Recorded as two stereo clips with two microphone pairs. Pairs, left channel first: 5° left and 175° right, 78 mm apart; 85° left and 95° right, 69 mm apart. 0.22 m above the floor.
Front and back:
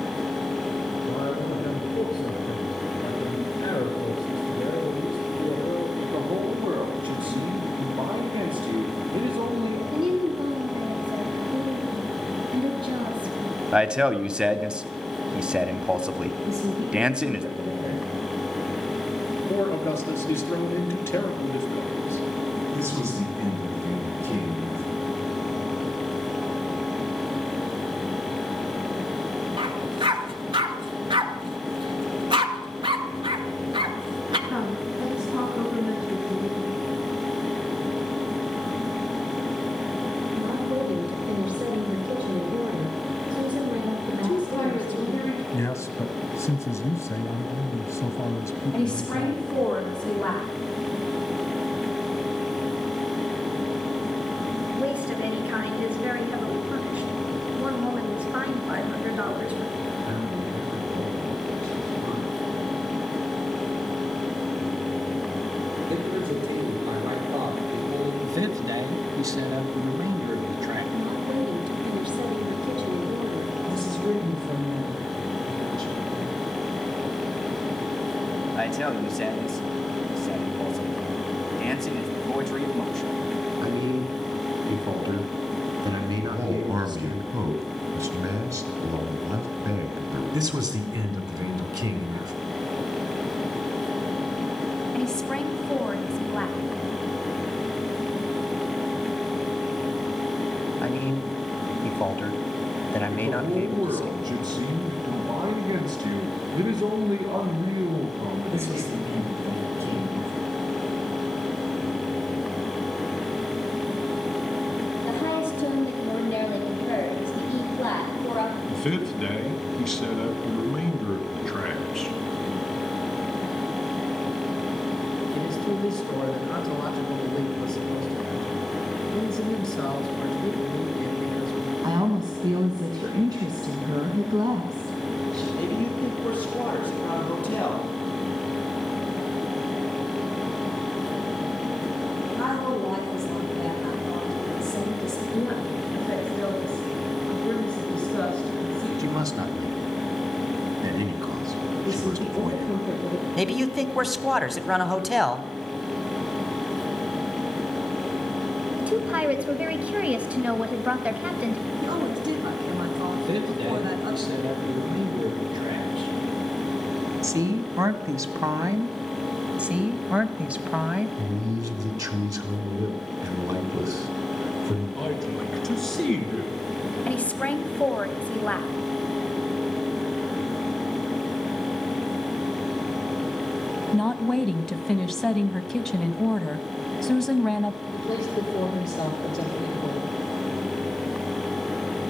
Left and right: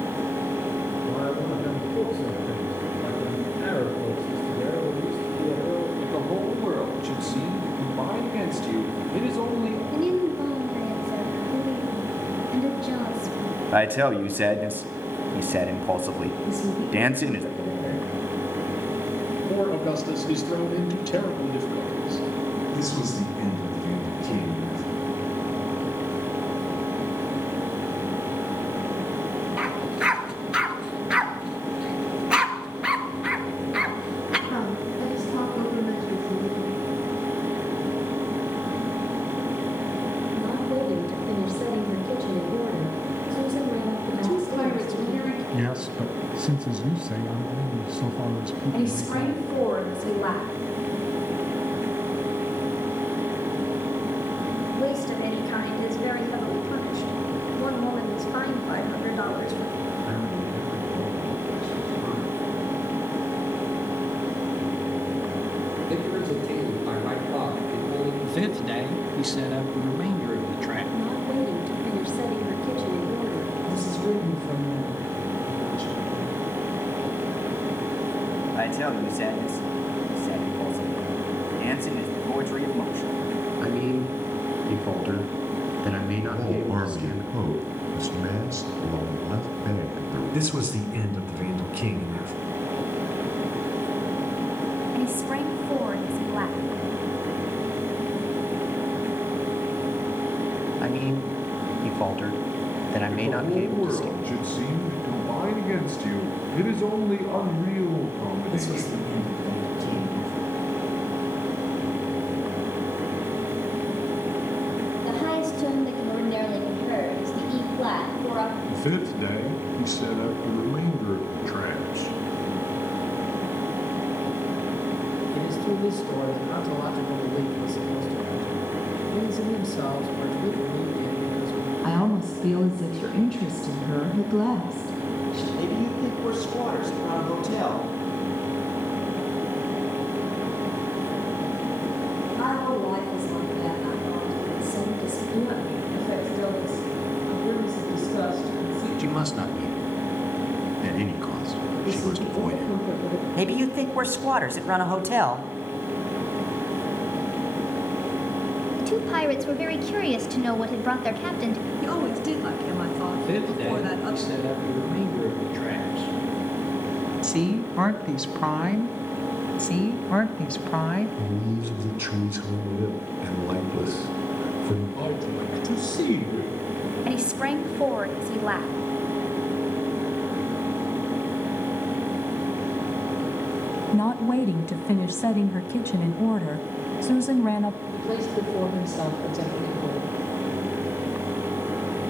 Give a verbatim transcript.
I tell you, Sadness, he said impulsively, dancing is... Poor Augustus is thrown into terrible difficulties. This was the end of the king. Come, let us talk over matters a little. Not waiting to finish setting the kitchen in order, Susan ran up the two pirates were very... Yes, but since, as you say, I'm only so far as... And he sprang forward as he laughed. Waste of any kind is very heavily punished. One woman was fined five hundred dollars. The fifth day, he set up the remainder of the trap. Not waiting to finish setting the kitchen in order. This is written from... I tell you, Sadness, he said impulsively, dancing is the poetry of motion. I mean, he faltered, that I may not be able to stand hope was massed along the left bank of the... This was the end of the Vandal King. And he sprang forward as he laughed. I mean, he faltered, that I may not be able to stand. Should seem to lie against you. It is only unreal comedy. This was the end of the king. The highest tone that can ordinarily be heard is the E flat, four up. The fifth day, he set up the remainder of the traps. It is through this door that ontological belief was supposed to enter. Things in themselves were to be believed in because we... I almost feel as if your interest in her had lapsed. Maybe you think we're squatters around a hotel. My whole life was like that, I thought. The same disappointment. Affects those rooms of disgust. You must not be. At any cost. She must avoid it. Maybe you think we're squatters that run a hotel. The two pirates were very curious to know what had brought their captain to... He always did like him, I thought. Fifth before day, that he set up the remainder of the traps. See, aren't these prime? See, aren't these prime? The leaves of the trees hung limp and lifeless. For I'd like to see you. And he sprang forward as he laughed. Not waiting to finish setting her kitchen in order, Susan ran up and placed before himself a decorative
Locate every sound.
1.1 s a man speaking: 40° left, 3.5 m
6.0 s a man speaking: 175° right, 5 m
9.9 s a woman speaking: 175° right, 4 m
13.7 s a man speaking: 115° right, 1.1 m
16.4 s a woman speaking: 135° left, 3.5 m
19.5 s a man speaking: 60° left, 3.5 m
22.7 s a man speaking: 125° left, 8.5 m
29.6 s a dog barking: 170° right, 1.6 m
34.5 s a woman speaking: 105° left, 3 m
40.4 s a woman speaking: 150° right, 2.5 m
44.1 s a woman speaking: 70° left, 8 m
45.5 s a man speaking: 20° right, 1.4 m
48.7 s a woman speaking: 85° left, 10 m
54.8 s a woman speaking: 110° left, 3.5 m
59.8 s a man speaking: 165° right, 7.5 m
65.9 s a man speaking: 165° right, 7 m
68.2 s a man speaking: straight behind, 1.5 m
70.9 s a woman speaking: 160° right, 3.5 m
73.7 s a woman speaking: 155° left, 7 m
78.5 s a man speaking: 85° left, 1.7 m
83.6 s a man speaking: 165° right, 2 m
86.2 s a man speaking: 135° right, 2.5 m
90.3 s a man speaking: 150° right, 2.5 m
95.0 s a woman speaking: 75° right, 1.5 m
100.8 s a man speaking: 40° left, 1.2 m
103.1 s a man speaking: 155° left, 3 m
108.5 s a man speaking: 130° left, 7.5 m
115.0 s a woman speaking: 65° left, 5 m
118.7 s a man speaking: 85° left, 1.9 m
125.3 s a man speaking: 85° left, 3.5 m
131.8 s a woman speaking: 165° left, 1.9 m
135.6 s a man speaking: 70° left, 7 m
142.3 s a woman speaking: 85° left, 6 m
145.3 s a woman speaking: 80° left, 3.5 m
149.0 s a man speaking: 175° right, 1.8 m
151.8 s a woman speaking: 100° left, 4 m
153.4 s a man speaking: 90° right, 1.1 m
158.8 s a woman speaking: 145° left, 1.1 m
161.8 s a woman speaking: 175° right, 3 m
163.1 s a man speaking: 165° left, 5 m
167.2 s a woman speaking: 165° right, 1.3 m
169.6 s a woman speaking: 130° left, 1.1 m
171.2 s a man speaking: 150° right, 2.5 m
174.9 s a man speaking: 90° left, 3 m
177.1 s a woman speaking: 40° right, 1.1 m
183.9 s a woman speaking: 85° left, 1.1 m
187.9 s a woman speaking: 50° left, 5.5 m